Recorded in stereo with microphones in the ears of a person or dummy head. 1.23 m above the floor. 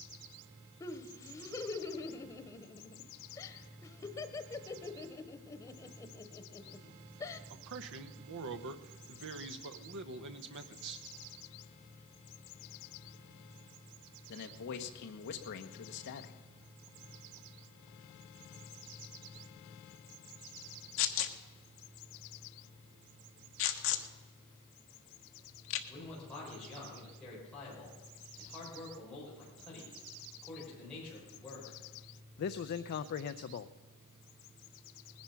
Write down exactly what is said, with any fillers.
Oppression, moreover, varies but little in its methods. Then a voice came whispering through the static. When one's body is young, it is very pliable, and hard work will mold it like putty, according to the nature of the work. This was incomprehensible.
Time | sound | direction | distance
0.8 | laughter | 20° left (ahead or behind) | 0.9 m
7.5 | a man speaking | 65° right (ahead or behind) | 0.8 m
14.3 | a man speaking | 60° left (ahead or behind) | 1.3 m
21.0 | tearing paper | 65° left (ahead or behind) | 1.3 m
25.9 | a man speaking | 10° left (ahead or behind) | 5 m
32.4 | a man speaking | 55° left (ahead or behind) | 0.5 m